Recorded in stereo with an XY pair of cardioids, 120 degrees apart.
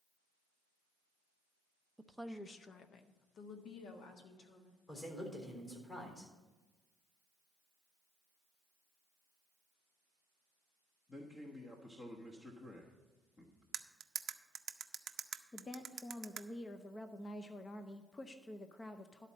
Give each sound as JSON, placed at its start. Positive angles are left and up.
{"t": 2.0, "sound": "a woman speaking", "azimuth_deg": -5, "distance_m": 0.6}
{"t": 4.9, "sound": "a man speaking", "azimuth_deg": 30, "distance_m": 3.5}
{"t": 11.1, "sound": "a man speaking", "azimuth_deg": 25, "distance_m": 1.2}
{"t": 13.7, "sound": "cutlery clinking", "azimuth_deg": -40, "distance_m": 0.6}
{"t": 15.5, "sound": "a woman speaking", "azimuth_deg": 25, "distance_m": 0.6}